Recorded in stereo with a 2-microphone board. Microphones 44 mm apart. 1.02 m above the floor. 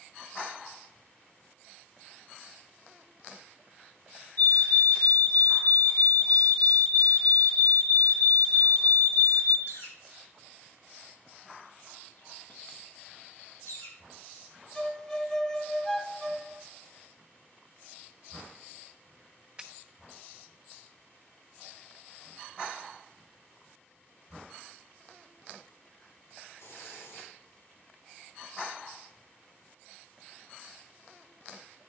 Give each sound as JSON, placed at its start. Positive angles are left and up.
{"t": 4.4, "sound": "a fire alarm", "side_deg": 45, "distance_m": 2.0}
{"t": 9.7, "sound": "a bird", "side_deg": 65, "distance_m": 3.5}
{"t": 14.8, "sound": "a violin", "side_deg": 15, "distance_m": 0.7}
{"t": 19.6, "sound": "a finger snap", "side_deg": -20, "distance_m": 1.1}
{"t": 26.6, "sound": "a hiss", "side_deg": 85, "distance_m": 1.9}